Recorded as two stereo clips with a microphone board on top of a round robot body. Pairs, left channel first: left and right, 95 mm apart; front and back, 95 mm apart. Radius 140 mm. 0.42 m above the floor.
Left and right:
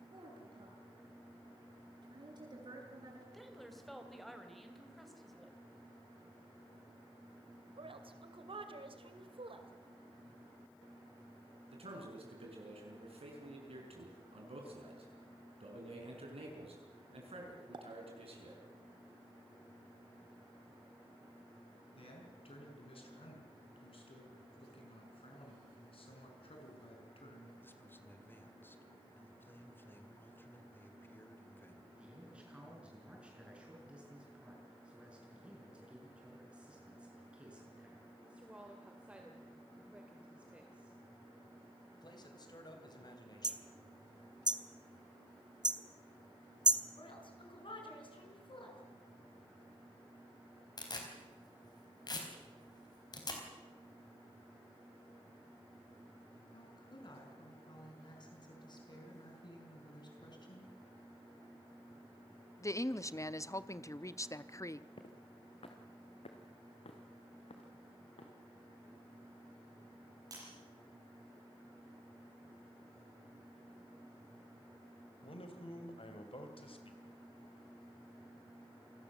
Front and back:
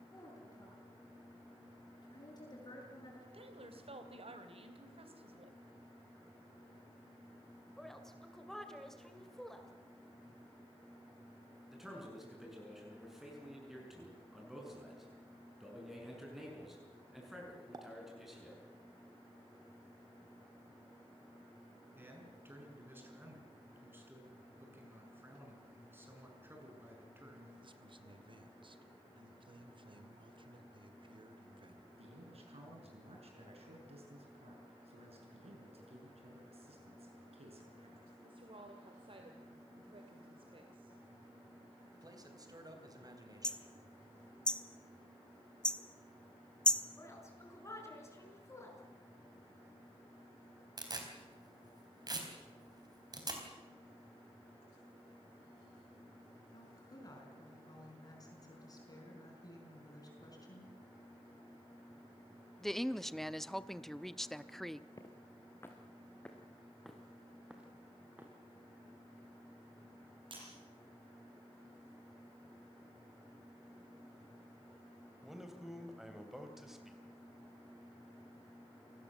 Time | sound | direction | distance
0.1 | a woman speaking | 55° right | 8.5 m
3.3 | a woman speaking | straight behind | 3 m
7.8 | a woman speaking | 85° right | 2.5 m
11.7 | a man speaking | 95° right | 6.5 m
17.7 | a pop | 130° right | 1.2 m
21.9 | a man speaking | 110° left | 6 m
27.6 | a man speaking | 155° left | 2.5 m
31.9 | a man speaking | 170° right | 6.5 m
38.2 | a woman speaking | 165° right | 2.5 m
41.9 | a man speaking | 130° left | 4 m
43.4 | hammering | 75° right | 1.2 m
47.0 | a woman speaking | 60° left | 6 m
50.8 | tearing paper | 135° left | 4 m
56.5 | a woman speaking | 50° left | 5.5 m
62.6 | a woman speaking | 85° left | 0.9 m
65.0 | footsteps | 55° left | 3 m
70.3 | breaking glass | 140° right | 7.5 m
75.2 | a man speaking | 95° left | 3.5 m